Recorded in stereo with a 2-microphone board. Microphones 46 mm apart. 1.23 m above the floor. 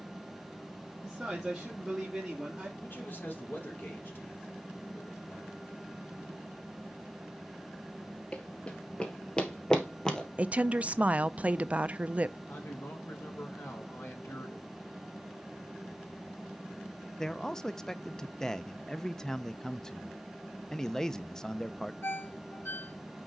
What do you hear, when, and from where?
1.0 s a man speaking: 5° right (ahead or behind), 2.5 m
2.8 s a man speaking: 45° left (ahead or behind), 3 m
8.3 s running footsteps: 30° left (ahead or behind), 1.4 m; by 10.3 s 10° left (ahead or behind), 1.9 m
10.4 s a woman speaking: 30° right (ahead or behind), 0.5 m
12.5 s a man speaking: 75° left (ahead or behind), 2.5 m
17.2 s a man speaking: 10° left (ahead or behind), 0.5 m
22.0 s a ringtone: 65° left (ahead or behind), 4 m